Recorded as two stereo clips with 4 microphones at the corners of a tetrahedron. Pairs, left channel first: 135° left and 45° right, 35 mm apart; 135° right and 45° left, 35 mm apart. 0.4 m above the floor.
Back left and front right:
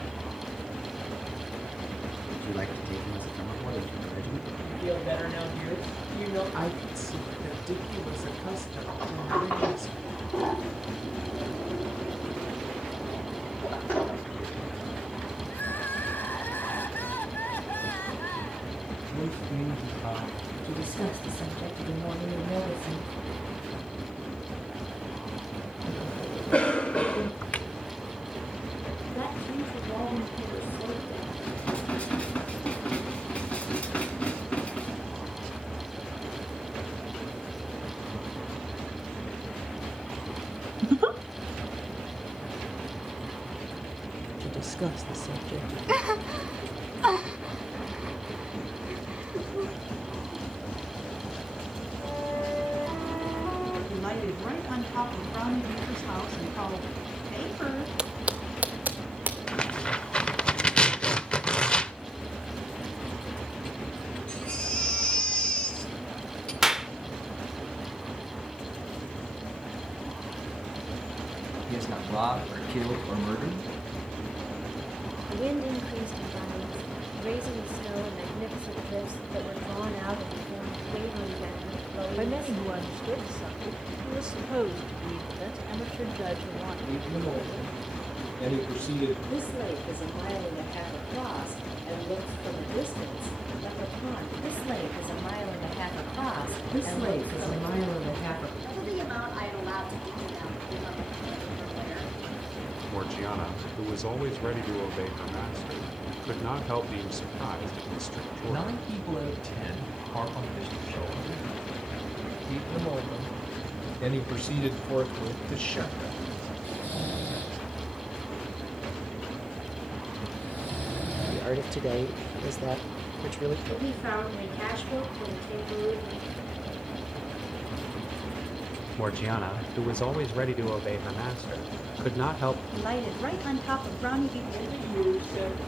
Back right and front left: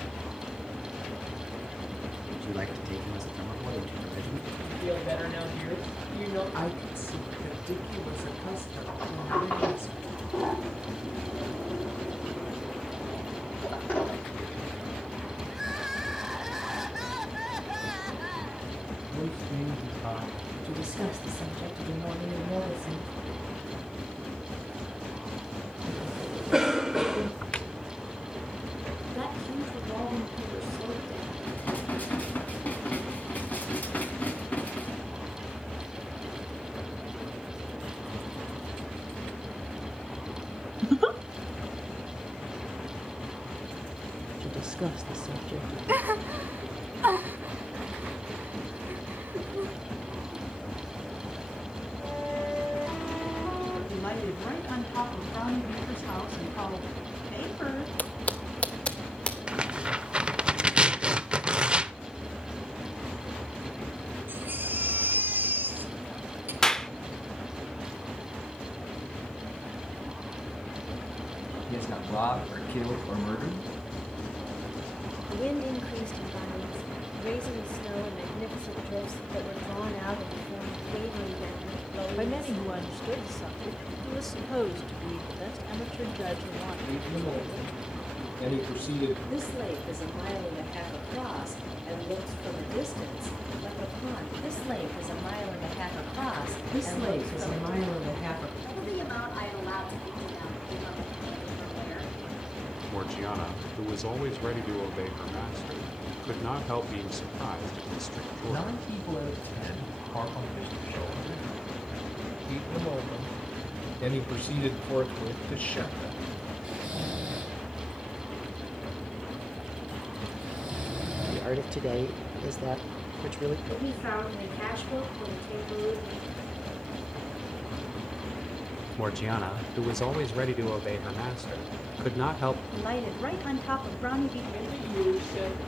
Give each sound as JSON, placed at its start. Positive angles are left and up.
{"t": 2.3, "sound": "a man speaking", "azimuth_deg": 130, "distance_m": 4.0}
{"t": 4.6, "sound": "a woman speaking", "azimuth_deg": -175, "distance_m": 8.0}
{"t": 6.5, "sound": "a woman speaking", "azimuth_deg": -135, "distance_m": 4.0}
{"t": 8.9, "sound": "a sliding door", "azimuth_deg": 180, "distance_m": 8.0}
{"t": 15.5, "sound": "crying", "azimuth_deg": 125, "distance_m": 0.8}
{"t": 19.1, "sound": "a man speaking", "azimuth_deg": 150, "distance_m": 2.5}
{"t": 20.6, "sound": "a woman speaking", "azimuth_deg": 125, "distance_m": 3.5}
{"t": 25.9, "sound": "a cough", "azimuth_deg": 120, "distance_m": 1.6}
{"t": 27.4, "sound": "a crack", "azimuth_deg": 170, "distance_m": 0.5}
{"t": 29.1, "sound": "a woman speaking", "azimuth_deg": 140, "distance_m": 5.0}
{"t": 31.5, "sound": "dishes clattering", "azimuth_deg": -175, "distance_m": 2.5}
{"t": 40.8, "sound": "a giggle", "azimuth_deg": -40, "distance_m": 0.7}
{"t": 44.4, "sound": "a woman speaking", "azimuth_deg": 40, "distance_m": 0.8}
{"t": 45.9, "sound": "a gasp", "azimuth_deg": 15, "distance_m": 0.6}
{"t": 52.0, "sound": "a flute", "azimuth_deg": 175, "distance_m": 8.0}
{"t": 53.9, "sound": "a woman speaking", "azimuth_deg": -160, "distance_m": 3.0}
{"t": 58.0, "sound": "footsteps", "azimuth_deg": -105, "distance_m": 0.6}
{"t": 59.5, "sound": "tearing paper", "azimuth_deg": 95, "distance_m": 0.6}
{"t": 64.3, "sound": "a baby crying", "azimuth_deg": 75, "distance_m": 2.5}
{"t": 66.6, "sound": "a clap", "azimuth_deg": -105, "distance_m": 0.6}
{"t": 71.7, "sound": "a man speaking", "azimuth_deg": -130, "distance_m": 2.5}
{"t": 75.3, "sound": "a woman speaking", "azimuth_deg": -90, "distance_m": 1.9}
{"t": 82.2, "sound": "a woman speaking", "azimuth_deg": -60, "distance_m": 1.2}
{"t": 86.9, "sound": "a man speaking", "azimuth_deg": -160, "distance_m": 9.0}
{"t": 89.3, "sound": "a woman speaking", "azimuth_deg": 140, "distance_m": 7.0}
{"t": 94.4, "sound": "a woman speaking", "azimuth_deg": 165, "distance_m": 3.0}
{"t": 96.7, "sound": "a woman speaking", "azimuth_deg": 145, "distance_m": 4.0}
{"t": 98.6, "sound": "a woman speaking", "azimuth_deg": -110, "distance_m": 4.5}
{"t": 102.9, "sound": "a man speaking", "azimuth_deg": 175, "distance_m": 1.2}
{"t": 108.5, "sound": "a man speaking", "azimuth_deg": -155, "distance_m": 2.5}
{"t": 112.5, "sound": "a man speaking", "azimuth_deg": -170, "distance_m": 1.7}
{"t": 116.6, "sound": "snoring", "azimuth_deg": 115, "distance_m": 4.5}
{"t": 121.3, "sound": "a man speaking", "azimuth_deg": 20, "distance_m": 0.9}
{"t": 123.7, "sound": "a man speaking", "azimuth_deg": -160, "distance_m": 6.0}
{"t": 129.0, "sound": "a man speaking", "azimuth_deg": 155, "distance_m": 0.9}
{"t": 132.7, "sound": "a woman speaking", "azimuth_deg": -170, "distance_m": 2.0}
{"t": 134.5, "sound": "a woman speaking", "azimuth_deg": 155, "distance_m": 6.5}